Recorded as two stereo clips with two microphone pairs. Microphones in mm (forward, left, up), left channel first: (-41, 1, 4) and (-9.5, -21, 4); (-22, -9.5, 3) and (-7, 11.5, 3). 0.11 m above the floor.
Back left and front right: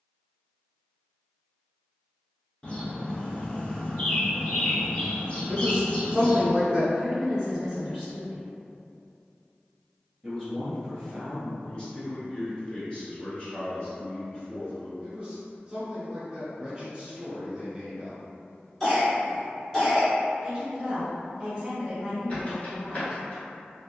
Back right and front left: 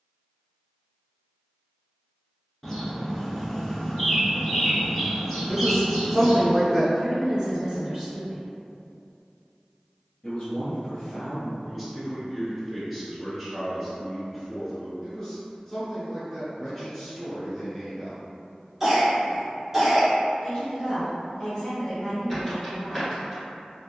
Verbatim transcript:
It was something like that. What evidence is misunderstood? The quick beauty face as Reddish eyes gleamed forth hope. It was something like that wretched story they made up. Thinking it up, I examined it minutely overnight.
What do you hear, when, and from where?
2.6 s a bird: 155° left, 0.9 m
5.5 s a man speaking: 35° right, 1.2 m
6.9 s a woman speaking: 55° left, 1.5 m
10.2 s a man speaking: 120° right, 1.3 m
11.6 s a man speaking: 140° left, 1.4 m
15.0 s a man speaking: 70° right, 1.4 m
18.8 s a cough: 100° left, 1.5 m
20.4 s a woman speaking: 115° right, 1.4 m
22.3 s a squeak: 160° left, 1.4 m